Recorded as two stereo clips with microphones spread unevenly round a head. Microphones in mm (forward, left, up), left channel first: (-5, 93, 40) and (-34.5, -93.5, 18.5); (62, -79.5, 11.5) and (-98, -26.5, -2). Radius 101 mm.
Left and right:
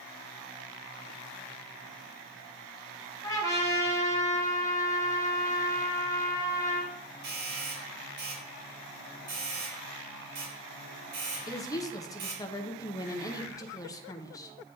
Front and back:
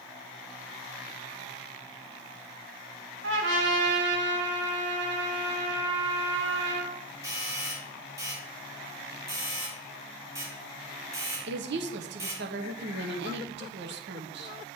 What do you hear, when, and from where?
3.2 s a trumpet: 155° left, 1.8 m
7.2 s a doorbell: 125° right, 4 m
11.5 s a woman speaking: 150° left, 0.8 m